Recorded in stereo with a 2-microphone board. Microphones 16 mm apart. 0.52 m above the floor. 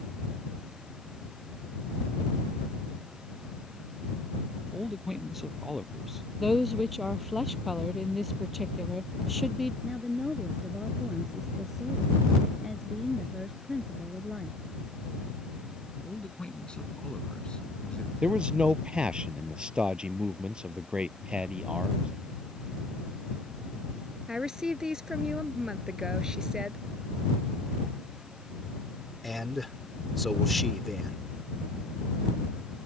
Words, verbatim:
Old acquaintance of Oliver's. Those which are flesh-colored in this particular should be... Now the noblest of all forms is the soul, as being the first principle of life. Old acquaintance of Oliver's. There was no passion in the stodgy movements of the great Patty Arms. I received these from you a month ago, she said. And so will she then.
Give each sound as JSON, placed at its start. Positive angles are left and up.
{"t": 4.7, "sound": "a man speaking", "side_deg": -15}
{"t": 6.4, "sound": "a woman speaking", "side_deg": -5}
{"t": 9.8, "sound": "a woman speaking", "side_deg": -5}
{"t": 16.0, "sound": "a man speaking", "side_deg": 70}
{"t": 18.2, "sound": "a man speaking", "side_deg": -75}
{"t": 24.3, "sound": "a woman speaking", "side_deg": -40}
{"t": 29.2, "sound": "a man speaking", "side_deg": 0}